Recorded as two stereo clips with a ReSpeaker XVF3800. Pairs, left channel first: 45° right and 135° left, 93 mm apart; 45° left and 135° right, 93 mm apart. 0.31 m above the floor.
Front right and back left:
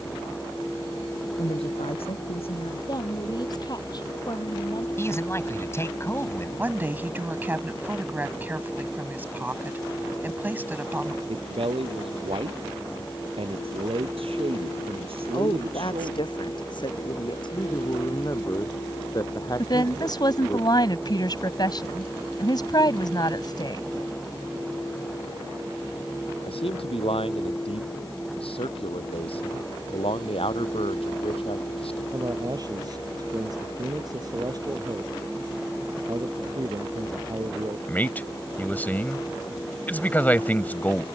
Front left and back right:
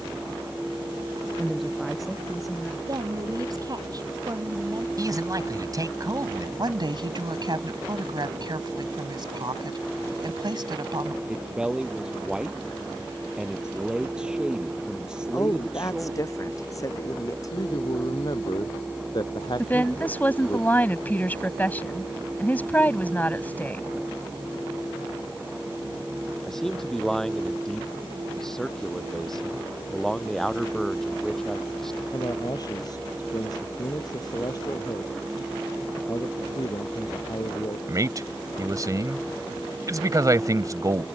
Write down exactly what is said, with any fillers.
Under the bison facing left then, the leaves catch, forming the men. He isn't likely to take cold with. One day he drew a cabinet photograph carefully from his pocket and placed it upon the... Its belly was white and its legs shaded from the sleeve. Oh, that's different, said the idiot. Reader will remember that the hackney... But then, this wasn't the line of Peter's profession, and his pride was not at stake. I seemed to be lying in a deep and circular basin along the outer verge of the Atlantis, and our ashes springs the phoenix of celestial hope. Out of the freedom comes a higher will. Mate, he was saying, it's because I think's gold.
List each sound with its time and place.
1.4 s a woman speaking: 45° right
2.9 s a woman speaking: 85° right
5.0 s a man speaking: 100° right
6.6 s a woman speaking: 160° right
11.3 s a man speaking: 145° left
15.3 s a woman speaking: 10° right
17.5 s a man speaking: 5° left
19.6 s a woman speaking: 25° right
26.4 s a man speaking: 40° right
32.1 s a man speaking: 90° left
37.9 s a man speaking: 105° right